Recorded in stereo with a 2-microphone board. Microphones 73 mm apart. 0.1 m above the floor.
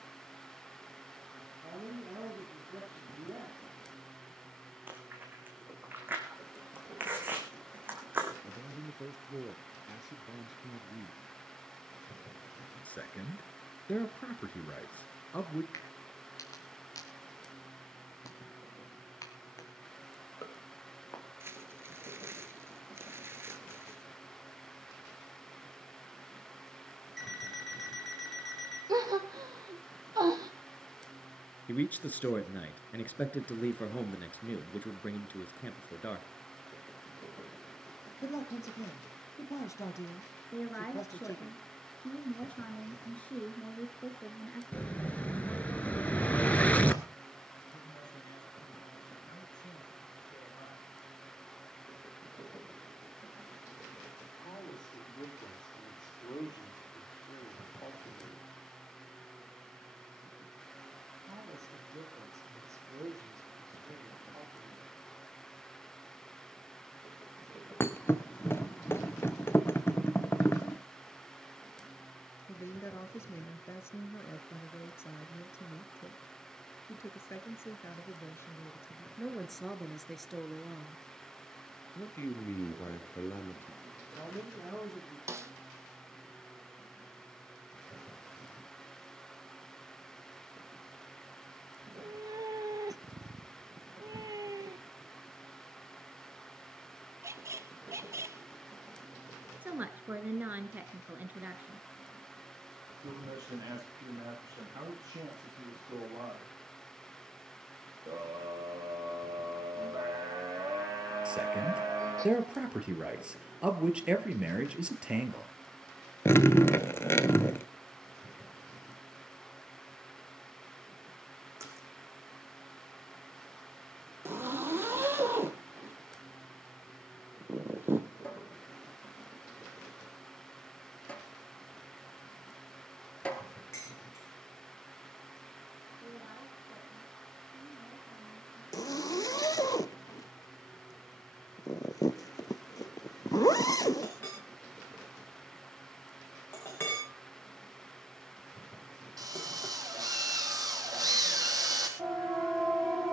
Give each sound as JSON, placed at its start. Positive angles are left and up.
{"t": 1.3, "sound": "a man speaking", "side_deg": -40, "distance_m": 9.0}
{"t": 4.9, "sound": "chewing", "side_deg": -30, "distance_m": 3.0}
{"t": 8.4, "sound": "a man speaking", "side_deg": -5, "distance_m": 1.3}
{"t": 12.8, "sound": "a man speaking", "side_deg": 20, "distance_m": 1.1}
{"t": 15.7, "sound": "a crack", "side_deg": 50, "distance_m": 3.5}
{"t": 21.4, "sound": "crumpling", "side_deg": -35, "distance_m": 1.3}
{"t": 27.2, "sound": "an alarm clock", "side_deg": 0, "distance_m": 4.5}
{"t": 28.9, "sound": "a gasp", "side_deg": -70, "distance_m": 2.0}
{"t": 31.7, "sound": "a man speaking", "side_deg": 25, "distance_m": 1.1}
{"t": 38.2, "sound": "a man speaking", "side_deg": 50, "distance_m": 3.0}
{"t": 40.5, "sound": "a woman speaking", "side_deg": 15, "distance_m": 1.5}
{"t": 44.7, "sound": "an explosion", "side_deg": 20, "distance_m": 1.3}
{"t": 47.7, "sound": "a man speaking", "side_deg": 80, "distance_m": 7.0}
{"t": 54.4, "sound": "a man speaking", "side_deg": 80, "distance_m": 6.5}
{"t": 61.2, "sound": "a man speaking", "side_deg": -50, "distance_m": 5.5}
{"t": 67.8, "sound": "a thud", "side_deg": 35, "distance_m": 1.6}
{"t": 72.5, "sound": "a woman speaking", "side_deg": 40, "distance_m": 1.4}
{"t": 79.2, "sound": "a woman speaking", "side_deg": 0, "distance_m": 1.5}
{"t": 82.0, "sound": "a man speaking", "side_deg": 35, "distance_m": 1.6}
{"t": 83.8, "sound": "a man speaking", "side_deg": 0, "distance_m": 7.5}
{"t": 85.3, "sound": "a snare drum", "side_deg": -45, "distance_m": 1.4}
{"t": 91.8, "sound": "a cat meowing", "side_deg": -65, "distance_m": 0.8}
{"t": 97.2, "sound": "a squeak", "side_deg": -45, "distance_m": 0.7}
{"t": 99.6, "sound": "a woman speaking", "side_deg": -25, "distance_m": 1.4}
{"t": 103.0, "sound": "a man speaking", "side_deg": -65, "distance_m": 7.0}
{"t": 108.1, "sound": "a scream", "side_deg": -55, "distance_m": 3.5}
{"t": 111.2, "sound": "a man speaking", "side_deg": -15, "distance_m": 2.0}
{"t": 116.2, "sound": "dripping", "side_deg": 35, "distance_m": 0.8}
{"t": 121.6, "sound": "a splash", "side_deg": -40, "distance_m": 4.5}
{"t": 124.2, "sound": "a zipper", "side_deg": -35, "distance_m": 1.7}
{"t": 128.2, "sound": "a cupboard door", "side_deg": 15, "distance_m": 2.5}
{"t": 133.7, "sound": "dishes clattering", "side_deg": 45, "distance_m": 6.0}
{"t": 136.0, "sound": "a woman speaking", "side_deg": -15, "distance_m": 9.5}
{"t": 138.7, "sound": "a zipper", "side_deg": 60, "distance_m": 0.5}
{"t": 144.0, "sound": "a clink", "side_deg": 35, "distance_m": 6.5}
{"t": 149.2, "sound": "a drill", "side_deg": -65, "distance_m": 3.5}
{"t": 152.0, "sound": "a siren", "side_deg": -35, "distance_m": 9.0}